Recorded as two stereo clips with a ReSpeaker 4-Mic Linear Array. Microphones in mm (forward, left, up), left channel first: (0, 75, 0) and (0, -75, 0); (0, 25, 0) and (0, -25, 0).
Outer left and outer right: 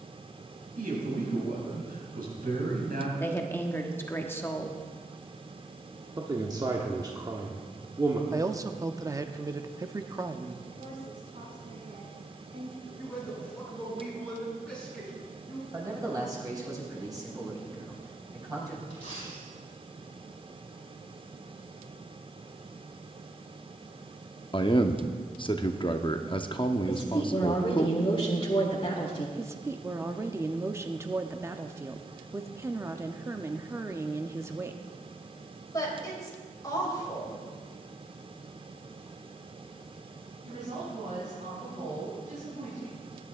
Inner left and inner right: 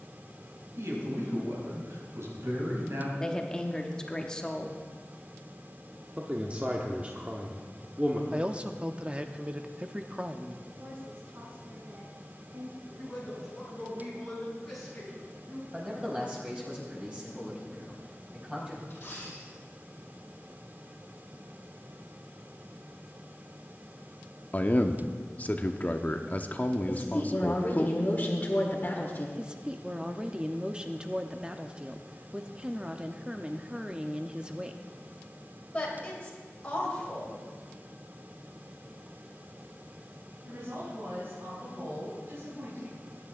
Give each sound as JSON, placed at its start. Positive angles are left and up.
{"t": 0.8, "sound": "a man speaking", "side_deg": -75, "distance_m": 4.0}
{"t": 3.2, "sound": "a woman speaking", "side_deg": 15, "distance_m": 1.1}
{"t": 6.2, "sound": "a man speaking", "side_deg": -25, "distance_m": 1.1}
{"t": 8.3, "sound": "a man speaking", "side_deg": -25, "distance_m": 0.7}
{"t": 10.7, "sound": "a woman speaking", "side_deg": -60, "distance_m": 7.0}
{"t": 12.9, "sound": "a man speaking", "side_deg": 5, "distance_m": 6.0}
{"t": 15.7, "sound": "a man speaking", "side_deg": -25, "distance_m": 4.0}
{"t": 18.9, "sound": "a dropped coin", "side_deg": 45, "distance_m": 4.5}
{"t": 24.5, "sound": "a man speaking", "side_deg": 35, "distance_m": 0.8}
{"t": 26.9, "sound": "a woman speaking", "side_deg": 35, "distance_m": 1.6}
{"t": 29.4, "sound": "a woman speaking", "side_deg": -20, "distance_m": 0.7}
{"t": 35.7, "sound": "a woman speaking", "side_deg": 25, "distance_m": 3.0}
{"t": 40.4, "sound": "a woman speaking", "side_deg": -55, "distance_m": 4.5}